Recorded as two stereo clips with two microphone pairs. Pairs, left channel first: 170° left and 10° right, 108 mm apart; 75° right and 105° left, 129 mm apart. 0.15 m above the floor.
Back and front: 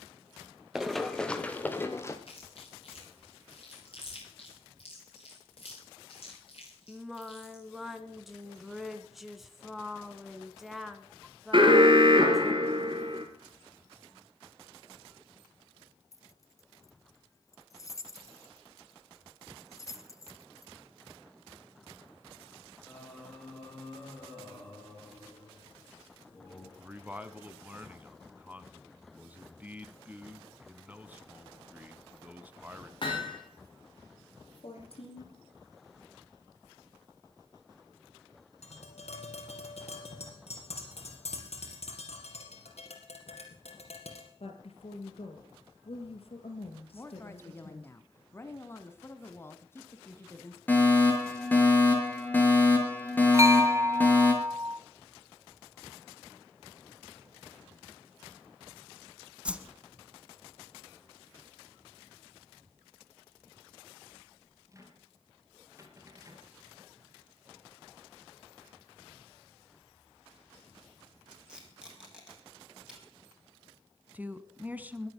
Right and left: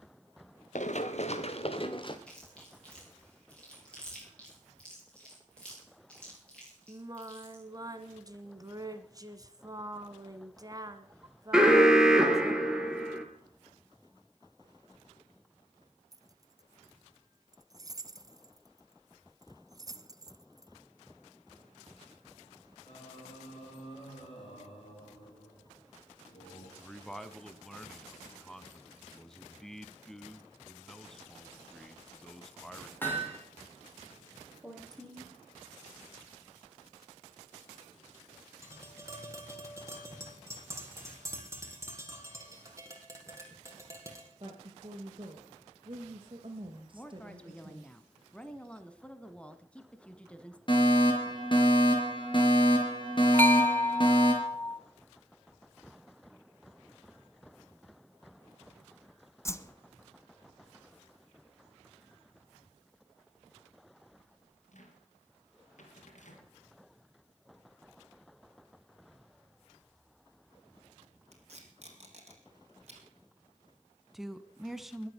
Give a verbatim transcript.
My London Bridge is falling down. Falling. The revival of learning on the continent was indeed due in no small degree to those pirates. Fourteen. But before you go, will you for a moment... More guards were yelling now, running along the foot of the wall to keep the fugitives in... To Meerschaum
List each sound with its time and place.
0.8 s running footsteps: 95° right, 1.9 m; by 2.2 s 125° right, 2 m
2.3 s chewing: 155° right, 8.5 m
6.9 s singing: 75° left, 1.3 m
11.5 s an alarm: 25° left, 2.5 m
16.1 s keys jangling: 135° left, 0.8 m
22.9 s singing: 115° right, 7 m
26.8 s a man speaking: 10° left, 1.1 m
33.0 s hammering: 150° right, 6 m
34.5 s a woman speaking: 160° right, 6 m
38.6 s tapping: 175° left, 4 m
44.4 s a woman speaking: 155° left, 3.5 m
46.9 s a woman speaking: 145° right, 1.3 m
50.7 s a fire alarm: 115° right, 4.5 m
53.3 s a bell: 10° right, 0.6 m
59.5 s a whoosh: 60° right, 1.0 m
64.7 s a cupboard door: 65° right, 4 m
71.3 s tape being pulled: 70° left, 4 m
74.1 s a woman speaking: 25° left, 1.1 m